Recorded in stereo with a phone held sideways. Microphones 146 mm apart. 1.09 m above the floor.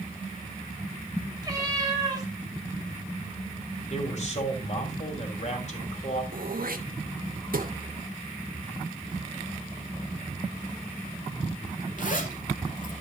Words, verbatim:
They were so muffled and wrapped in cloth.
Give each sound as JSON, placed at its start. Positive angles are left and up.
{"t": 1.4, "sound": "a cat meowing", "side_deg": -25, "distance_m": 2.5}
{"t": 3.9, "sound": "a man speaking", "side_deg": 50, "distance_m": 3.0}
{"t": 6.3, "sound": "throat clearing", "side_deg": -80, "distance_m": 1.1}
{"t": 12.0, "sound": "a zipper", "side_deg": 65, "distance_m": 2.5}